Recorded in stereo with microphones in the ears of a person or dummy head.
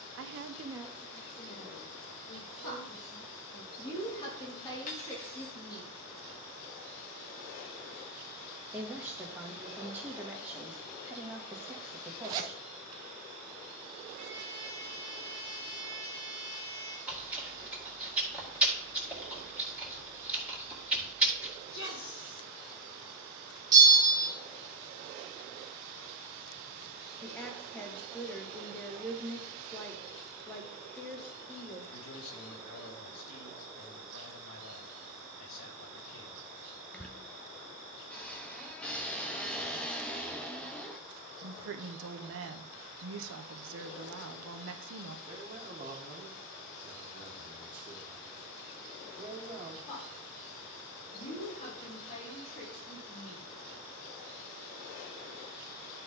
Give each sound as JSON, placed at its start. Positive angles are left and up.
{"t": 0.1, "sound": "a woman speaking", "side_deg": -70, "distance_m": 1.0}
{"t": 2.6, "sound": "a woman speaking", "side_deg": 25, "distance_m": 3.0}
{"t": 4.9, "sound": "cutlery clinking", "side_deg": 40, "distance_m": 1.0}
{"t": 8.7, "sound": "a woman speaking", "side_deg": -10, "distance_m": 1.9}
{"t": 12.2, "sound": "a zipper", "side_deg": -20, "distance_m": 0.6}
{"t": 14.2, "sound": "a trumpet", "side_deg": -40, "distance_m": 1.6}
{"t": 17.1, "sound": "chewing", "side_deg": -5, "distance_m": 2.0}
{"t": 21.7, "sound": "a woman speaking", "side_deg": 65, "distance_m": 3.5}
{"t": 23.7, "sound": "a bell", "side_deg": -20, "distance_m": 1.3}
{"t": 27.2, "sound": "a woman speaking", "side_deg": 5, "distance_m": 2.5}
{"t": 31.9, "sound": "a man speaking", "side_deg": 80, "distance_m": 2.5}
{"t": 36.9, "sound": "a squeak", "side_deg": 5, "distance_m": 0.5}
{"t": 41.4, "sound": "a woman speaking", "side_deg": -70, "distance_m": 1.0}
{"t": 45.3, "sound": "a man speaking", "side_deg": -30, "distance_m": 1.7}
{"t": 49.9, "sound": "a woman speaking", "side_deg": 40, "distance_m": 3.0}